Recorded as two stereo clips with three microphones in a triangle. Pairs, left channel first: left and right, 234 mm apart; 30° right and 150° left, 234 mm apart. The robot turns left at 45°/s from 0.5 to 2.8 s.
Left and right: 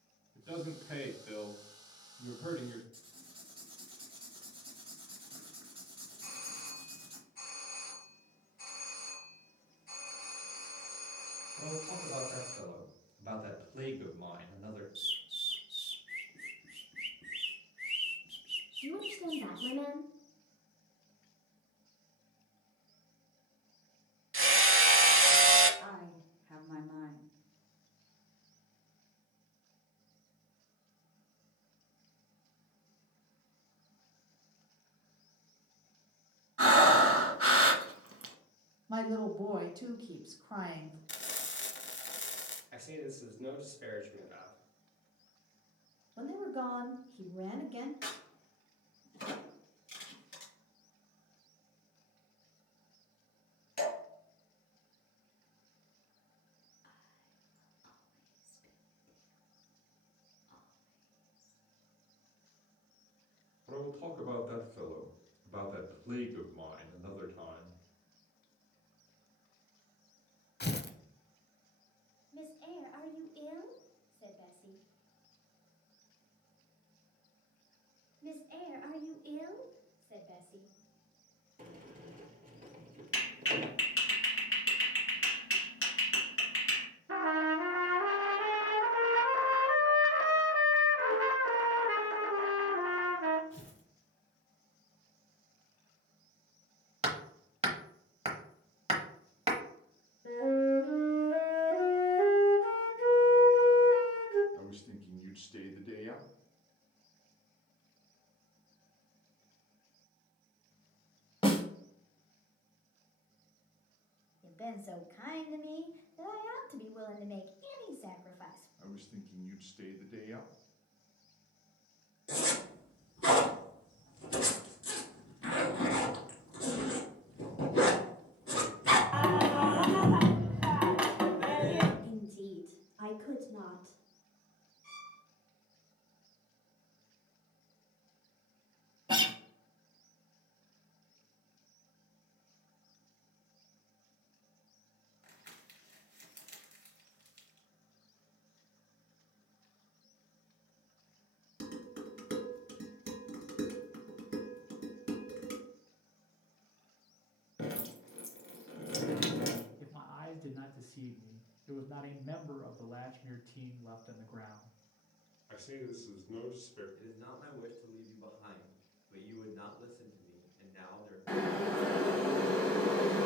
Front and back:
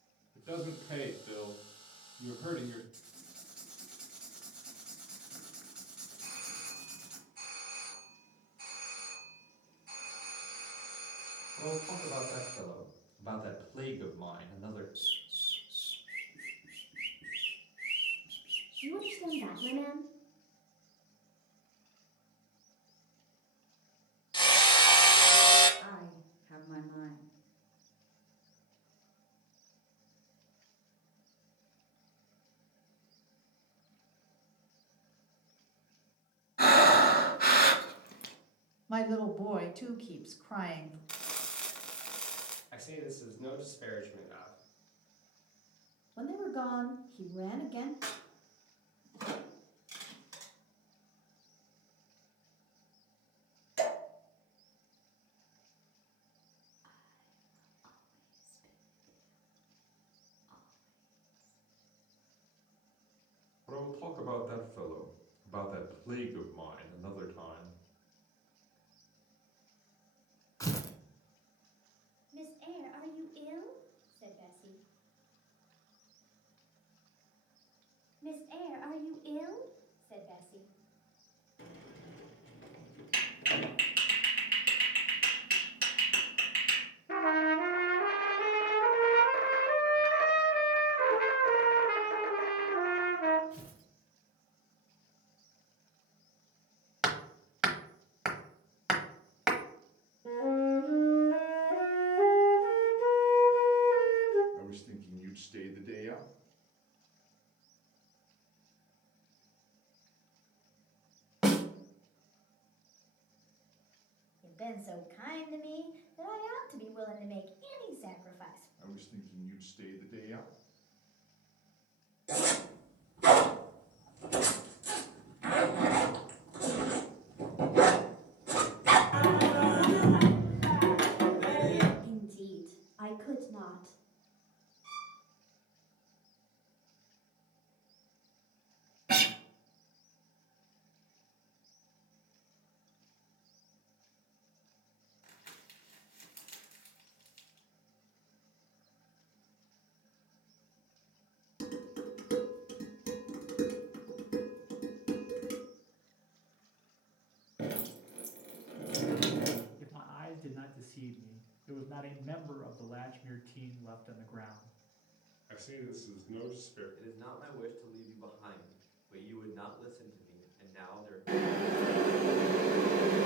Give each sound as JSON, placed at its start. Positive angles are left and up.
{"t": 0.3, "sound": "a man speaking", "azimuth_deg": -145, "distance_m": 1.0}
{"t": 2.9, "sound": "writing", "azimuth_deg": -130, "distance_m": 1.0}
{"t": 6.2, "sound": "a doorbell", "azimuth_deg": 115, "distance_m": 2.0}
{"t": 11.6, "sound": "a man speaking", "azimuth_deg": -85, "distance_m": 1.5}
{"t": 14.9, "sound": "a bird", "azimuth_deg": 180, "distance_m": 1.0}
{"t": 18.8, "sound": "a woman speaking", "azimuth_deg": 95, "distance_m": 2.5}
{"t": 24.3, "sound": "hammering", "azimuth_deg": -100, "distance_m": 0.6}
{"t": 25.8, "sound": "a woman speaking", "azimuth_deg": -5, "distance_m": 1.4}
{"t": 36.6, "sound": "breathing", "azimuth_deg": -80, "distance_m": 0.6}
{"t": 38.9, "sound": "a woman speaking", "azimuth_deg": -115, "distance_m": 0.9}
{"t": 41.1, "sound": "frying", "azimuth_deg": 55, "distance_m": 0.6}
{"t": 42.7, "sound": "a man speaking", "azimuth_deg": -90, "distance_m": 1.6}
{"t": 46.2, "sound": "a woman speaking", "azimuth_deg": -70, "distance_m": 1.1}
{"t": 48.0, "sound": "a crack", "azimuth_deg": 80, "distance_m": 2.0}
{"t": 53.8, "sound": "dripping", "azimuth_deg": 130, "distance_m": 2.5}
{"t": 56.8, "sound": "whispering", "azimuth_deg": 75, "distance_m": 2.0}
{"t": 63.7, "sound": "a man speaking", "azimuth_deg": -105, "distance_m": 1.5}
{"t": 70.6, "sound": "tearing paper", "azimuth_deg": 45, "distance_m": 0.5}
{"t": 72.3, "sound": "a woman speaking", "azimuth_deg": 130, "distance_m": 1.1}
{"t": 78.2, "sound": "a woman speaking", "azimuth_deg": -110, "distance_m": 2.0}
{"t": 81.6, "sound": "a sliding door", "azimuth_deg": -40, "distance_m": 0.8}
{"t": 83.1, "sound": "a clap", "azimuth_deg": 105, "distance_m": 2.0}
{"t": 87.1, "sound": "a trumpet", "azimuth_deg": -80, "distance_m": 0.9}
{"t": 93.5, "sound": "tearing paper", "azimuth_deg": 70, "distance_m": 2.0}
{"t": 97.0, "sound": "hammering", "azimuth_deg": -125, "distance_m": 1.0}
{"t": 100.2, "sound": "a flute", "azimuth_deg": 85, "distance_m": 1.8}
{"t": 104.5, "sound": "a man speaking", "azimuth_deg": 145, "distance_m": 1.4}
{"t": 111.4, "sound": "a snare drum", "azimuth_deg": 65, "distance_m": 1.0}
{"t": 114.4, "sound": "a woman speaking", "azimuth_deg": 30, "distance_m": 0.9}
{"t": 118.8, "sound": "a man speaking", "azimuth_deg": 0, "distance_m": 1.2}
{"t": 122.3, "sound": "a zipper", "azimuth_deg": 110, "distance_m": 2.5}
{"t": 129.1, "sound": "singing", "azimuth_deg": -5, "distance_m": 0.7}
{"t": 132.0, "sound": "a woman speaking", "azimuth_deg": -125, "distance_m": 1.7}
{"t": 134.8, "sound": "a violin", "azimuth_deg": 100, "distance_m": 1.7}
{"t": 139.1, "sound": "a guitar", "azimuth_deg": -160, "distance_m": 0.7}
{"t": 145.2, "sound": "crumpling", "azimuth_deg": -70, "distance_m": 1.3}
{"t": 151.6, "sound": "dishes clattering", "azimuth_deg": -75, "distance_m": 1.3}
{"t": 157.6, "sound": "dripping", "azimuth_deg": 110, "distance_m": 1.4}
{"t": 159.8, "sound": "a man speaking", "azimuth_deg": 40, "distance_m": 1.2}
{"t": 165.5, "sound": "a man speaking", "azimuth_deg": 135, "distance_m": 2.0}
{"t": 166.9, "sound": "a man speaking", "azimuth_deg": 65, "distance_m": 2.0}
{"t": 171.3, "sound": "boiling", "azimuth_deg": 160, "distance_m": 1.8}